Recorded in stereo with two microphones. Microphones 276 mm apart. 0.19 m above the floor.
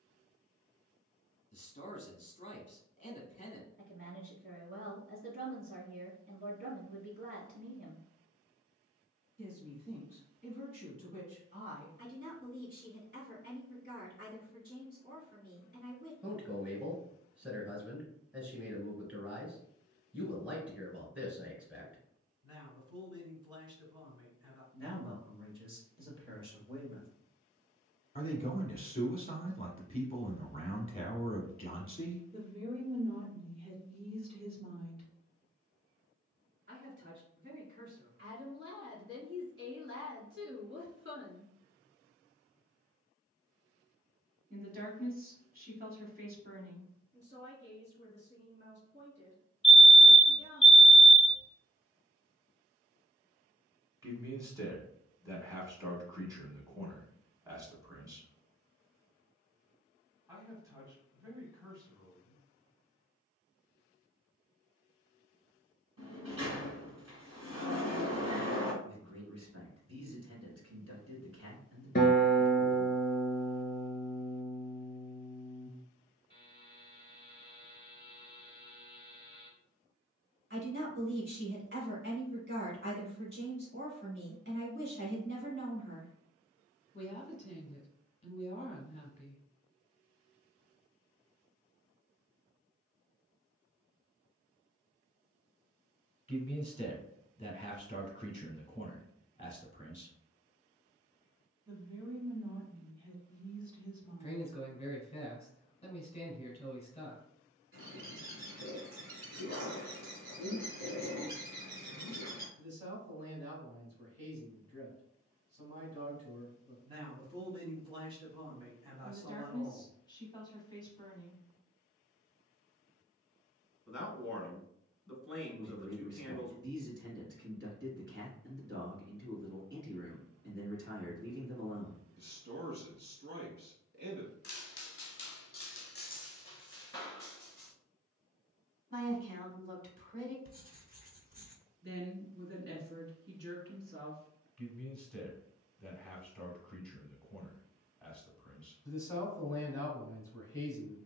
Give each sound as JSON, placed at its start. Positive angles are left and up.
{"t": 1.5, "sound": "a man speaking", "side_deg": 25, "distance_m": 1.1}
{"t": 3.8, "sound": "a woman speaking", "side_deg": -30, "distance_m": 1.9}
{"t": 9.4, "sound": "a woman speaking", "side_deg": -35, "distance_m": 1.9}
{"t": 12.0, "sound": "a woman speaking", "side_deg": -40, "distance_m": 2.0}
{"t": 16.2, "sound": "a man speaking", "side_deg": -5, "distance_m": 2.0}
{"t": 22.4, "sound": "a man speaking", "side_deg": -15, "distance_m": 1.4}
{"t": 24.7, "sound": "a man speaking", "side_deg": -20, "distance_m": 1.6}
{"t": 28.1, "sound": "a man speaking", "side_deg": 30, "distance_m": 1.2}
{"t": 32.3, "sound": "a woman speaking", "side_deg": -25, "distance_m": 1.9}
{"t": 36.7, "sound": "a man speaking", "side_deg": -40, "distance_m": 2.0}
{"t": 38.2, "sound": "a woman speaking", "side_deg": -50, "distance_m": 1.8}
{"t": 44.5, "sound": "a woman speaking", "side_deg": -30, "distance_m": 1.2}
{"t": 47.1, "sound": "a woman speaking", "side_deg": -40, "distance_m": 1.9}
{"t": 49.6, "sound": "a fire alarm", "side_deg": 0, "distance_m": 2.0}
{"t": 54.0, "sound": "a man speaking", "side_deg": -10, "distance_m": 1.3}
{"t": 60.3, "sound": "a man speaking", "side_deg": -15, "distance_m": 1.7}
{"t": 66.0, "sound": "a sliding door", "side_deg": -20, "distance_m": 1.6}
{"t": 68.8, "sound": "a man speaking", "side_deg": -55, "distance_m": 2.0}
{"t": 72.0, "sound": "a guitar", "side_deg": 40, "distance_m": 0.6}
{"t": 76.3, "sound": "a buzzer", "side_deg": -40, "distance_m": 1.9}
{"t": 80.5, "sound": "a woman speaking", "side_deg": -45, "distance_m": 1.4}
{"t": 86.9, "sound": "a woman speaking", "side_deg": 25, "distance_m": 1.2}
{"t": 96.3, "sound": "a man speaking", "side_deg": 25, "distance_m": 1.3}
{"t": 101.7, "sound": "a woman speaking", "side_deg": -15, "distance_m": 1.1}
{"t": 104.2, "sound": "a man speaking", "side_deg": 20, "distance_m": 1.6}
{"t": 107.7, "sound": "a bird", "side_deg": -45, "distance_m": 1.8}
{"t": 112.6, "sound": "a man speaking", "side_deg": -25, "distance_m": 1.7}
{"t": 116.8, "sound": "a man speaking", "side_deg": -20, "distance_m": 1.0}
{"t": 119.0, "sound": "a woman speaking", "side_deg": 15, "distance_m": 1.1}
{"t": 123.9, "sound": "a man speaking", "side_deg": 0, "distance_m": 1.4}
{"t": 125.6, "sound": "a man speaking", "side_deg": -40, "distance_m": 2.0}
{"t": 132.2, "sound": "a man speaking", "side_deg": -35, "distance_m": 1.7}
{"t": 134.4, "sound": "footsteps", "side_deg": 60, "distance_m": 0.8}
{"t": 138.9, "sound": "a woman speaking", "side_deg": -30, "distance_m": 1.4}
{"t": 140.4, "sound": "writing", "side_deg": -35, "distance_m": 0.7}
{"t": 141.8, "sound": "a woman speaking", "side_deg": -40, "distance_m": 1.8}
{"t": 144.6, "sound": "a man speaking", "side_deg": 5, "distance_m": 1.3}
{"t": 148.8, "sound": "a man speaking", "side_deg": 10, "distance_m": 1.3}